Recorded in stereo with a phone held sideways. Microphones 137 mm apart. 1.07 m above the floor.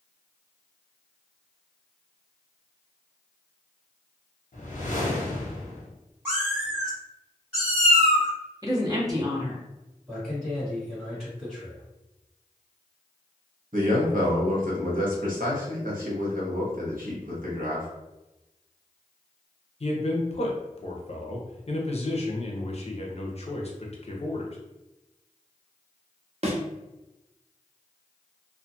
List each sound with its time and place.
4.5 s a whoosh: 70° left (ahead or behind), 0.9 m
6.2 s a cat meowing: 5° right (ahead or behind), 1.8 m
8.6 s a woman speaking: 25° right (ahead or behind), 0.7 m
10.1 s a man speaking: centre (ahead or behind), 1.5 m
13.7 s a man speaking: 90° right, 0.9 m
19.8 s a man speaking: 50° left (ahead or behind), 0.6 m
26.4 s a thud: 50° right (ahead or behind), 0.6 m